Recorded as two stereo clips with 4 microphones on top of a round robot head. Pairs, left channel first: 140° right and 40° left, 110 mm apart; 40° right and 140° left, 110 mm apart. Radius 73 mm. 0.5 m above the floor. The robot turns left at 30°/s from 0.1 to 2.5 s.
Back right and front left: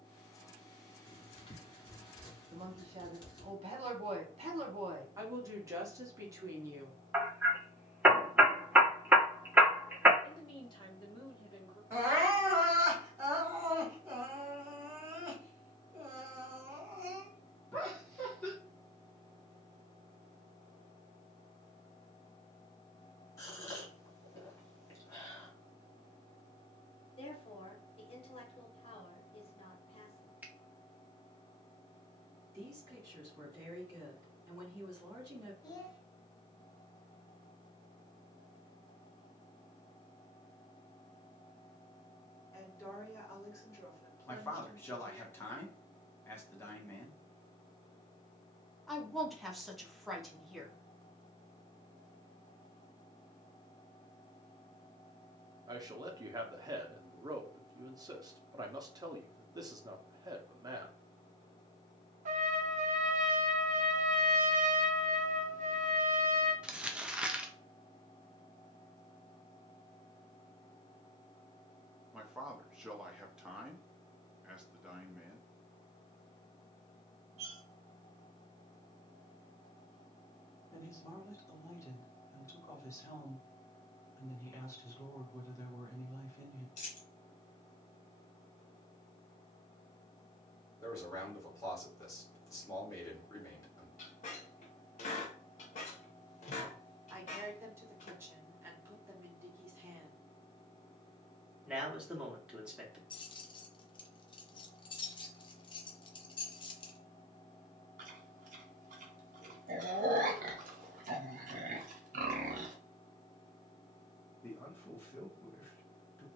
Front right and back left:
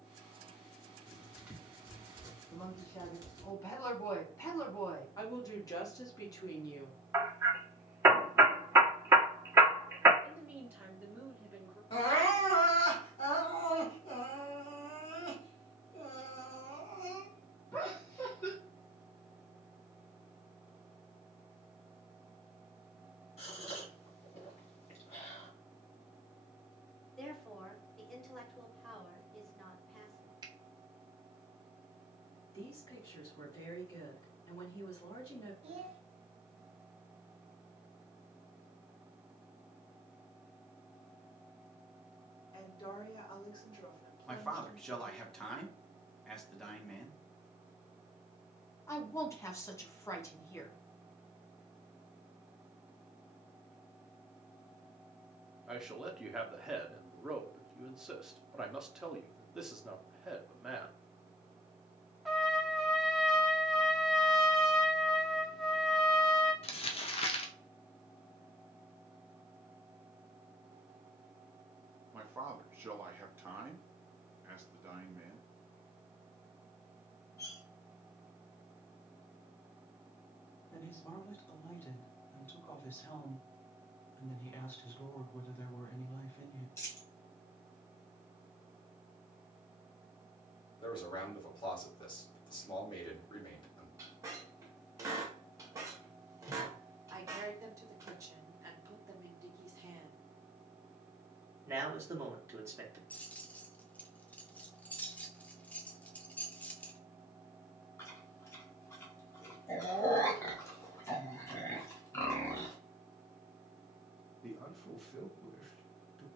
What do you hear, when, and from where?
1.1 s writing: 135° right, 1.8 m; by 3.5 s 175° right, 1.8 m
2.5 s a woman speaking: 15° left, 1.3 m
5.2 s a woman speaking: 5° right, 0.9 m
7.1 s hammering: 105° left, 1.1 m
10.2 s a woman speaking: 155° right, 1.3 m
11.9 s crying: 25° right, 1.8 m
17.7 s laughter: 80° right, 1.2 m
23.4 s a gasp: 75° right, 1.7 m
27.2 s a woman speaking: 125° right, 1.2 m
30.4 s a finger snap: 110° left, 0.7 m
32.5 s a woman speaking: 5° right, 1.8 m
35.6 s a child speaking: 165° left, 0.9 m
42.5 s a woman speaking: 80° right, 1.6 m
44.3 s a man speaking: 115° right, 1.1 m
48.9 s a woman speaking: 50° right, 0.8 m
55.7 s a man speaking: 60° left, 0.8 m
62.2 s a trumpet: 50° left, 0.6 m
66.6 s crumpling: 40° right, 0.5 m
72.1 s a man speaking: 110° left, 0.9 m
77.4 s cutlery clinking: 20° left, 0.8 m
80.7 s a woman speaking: 100° right, 1.4 m
86.8 s a dropped coin: 110° right, 1.3 m
90.8 s a man speaking: 85° right, 1.7 m
94.0 s a squeak: 155° right, 0.8 m
97.1 s a woman speaking: 95° left, 1.2 m
101.7 s a man speaking: 110° left, 1.3 m
103.1 s keys jangling: 115° right, 0.6 m
108.0 s chewing: 30° left, 0.6 m
114.4 s a man speaking: 125° right, 1.0 m